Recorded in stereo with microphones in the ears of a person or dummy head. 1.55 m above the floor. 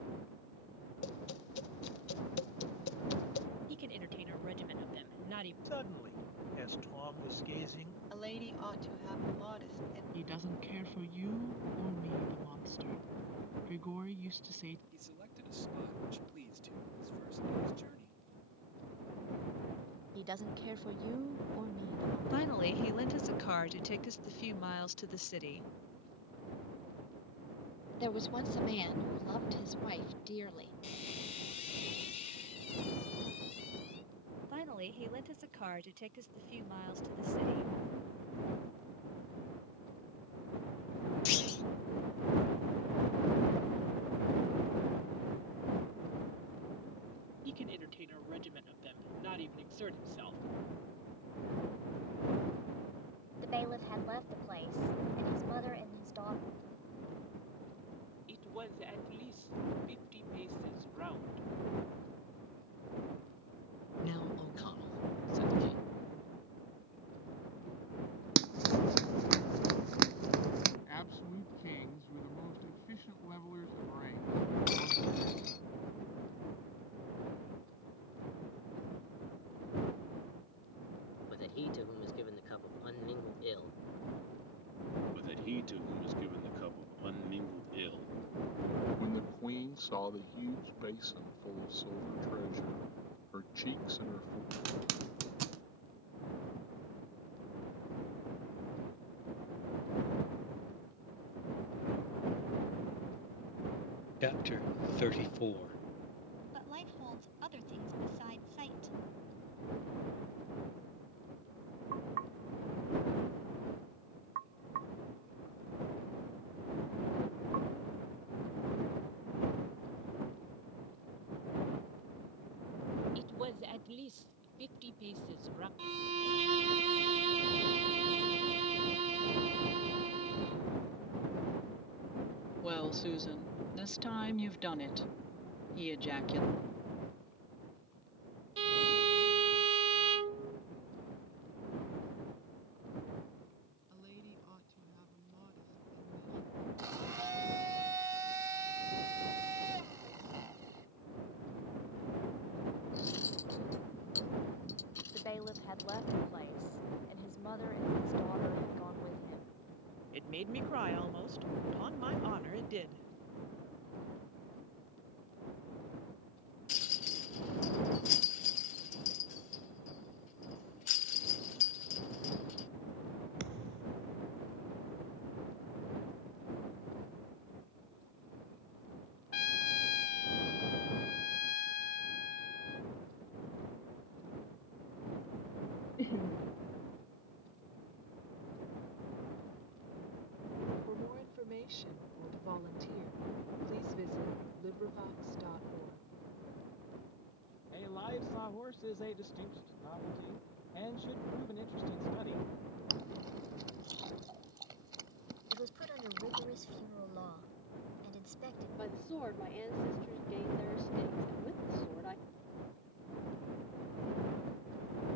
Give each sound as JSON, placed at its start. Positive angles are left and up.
{"t": 1.0, "sound": "tapping", "side_deg": 65}
{"t": 3.7, "sound": "a woman speaking", "side_deg": -50}
{"t": 5.7, "sound": "a man speaking", "side_deg": 15}
{"t": 8.1, "sound": "a woman speaking", "side_deg": 5}
{"t": 10.1, "sound": "a woman speaking", "side_deg": -10}
{"t": 14.9, "sound": "a man speaking", "side_deg": -55}
{"t": 20.1, "sound": "a woman speaking", "side_deg": -20}
{"t": 22.3, "sound": "a woman speaking", "side_deg": 70}
{"t": 28.0, "sound": "a woman speaking", "side_deg": 30}
{"t": 30.8, "sound": "a squeak", "side_deg": 35}
{"t": 34.5, "sound": "a woman speaking", "side_deg": -45}
{"t": 41.2, "sound": "a clunk", "side_deg": 75}
{"t": 47.5, "sound": "a woman speaking", "side_deg": -45}
{"t": 53.4, "sound": "a woman speaking", "side_deg": -15}
{"t": 58.3, "sound": "a woman speaking", "side_deg": -10}
{"t": 64.0, "sound": "a man speaking", "side_deg": 85}
{"t": 68.4, "sound": "running footsteps", "side_deg": -60}
{"t": 70.9, "sound": "a man speaking", "side_deg": 20}
{"t": 74.7, "sound": "breaking glass", "side_deg": 50}
{"t": 81.3, "sound": "a man speaking", "side_deg": 80}
{"t": 85.1, "sound": "a man speaking", "side_deg": -55}
{"t": 89.0, "sound": "a man speaking", "side_deg": 25}
{"t": 94.5, "sound": "a zipper", "side_deg": -90}
{"t": 104.2, "sound": "a man speaking", "side_deg": 45}
{"t": 106.5, "sound": "a woman speaking", "side_deg": -40}
{"t": 111.9, "sound": "knocking", "side_deg": -45}
{"t": 123.2, "sound": "a woman speaking", "side_deg": -35}
{"t": 125.8, "sound": "a violin", "side_deg": -35}
{"t": 132.6, "sound": "a woman speaking", "side_deg": 5}
{"t": 138.6, "sound": "a violin", "side_deg": -30}
{"t": 143.9, "sound": "a woman speaking", "side_deg": -15}
{"t": 146.8, "sound": "a blender", "side_deg": -15}
{"t": 152.9, "sound": "cutlery clinking", "side_deg": 15}
{"t": 155.1, "sound": "a woman speaking", "side_deg": 20}
{"t": 160.1, "sound": "a woman speaking", "side_deg": -40}
{"t": 166.7, "sound": "a rattle", "side_deg": 40}
{"t": 173.4, "sound": "a thud", "side_deg": -60}
{"t": 179.3, "sound": "a trumpet", "side_deg": 50}
{"t": 186.0, "sound": "laughter", "side_deg": 20}
{"t": 190.9, "sound": "a woman speaking", "side_deg": -65}
{"t": 197.7, "sound": "a man speaking", "side_deg": 20}
{"t": 202.9, "sound": "chewing", "side_deg": -20}
{"t": 205.5, "sound": "a woman speaking", "side_deg": -75}
{"t": 208.8, "sound": "a woman speaking", "side_deg": 10}